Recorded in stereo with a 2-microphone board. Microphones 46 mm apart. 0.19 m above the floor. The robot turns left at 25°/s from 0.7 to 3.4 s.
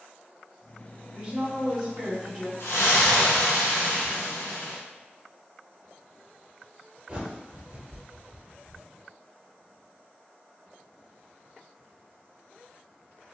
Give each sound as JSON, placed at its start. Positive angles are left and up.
{"t": 1.1, "sound": "a woman speaking", "side_deg": -20, "distance_m": 1.2}
{"t": 2.6, "sound": "a splash", "side_deg": 65, "distance_m": 1.0}
{"t": 7.1, "sound": "a bird", "side_deg": -25, "distance_m": 1.0}